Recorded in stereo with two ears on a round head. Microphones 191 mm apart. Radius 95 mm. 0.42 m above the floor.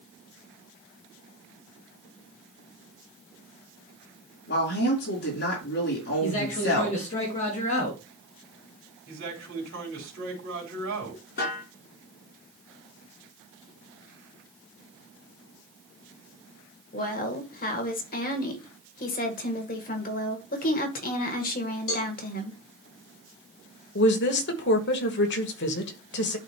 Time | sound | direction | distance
4.5 | a woman speaking | 50° left (ahead or behind) | 4 m
6.2 | a man speaking | 35° left (ahead or behind) | 5 m
9.1 | a man speaking | 70° right (ahead or behind) | 3.5 m
11.4 | a snare drum | 45° left (ahead or behind) | 5.5 m
16.9 | a woman speaking | 40° left (ahead or behind) | 1.6 m
21.9 | a cowbell | 70° left (ahead or behind) | 3.5 m
23.9 | a woman speaking | 55° left (ahead or behind) | 1.4 m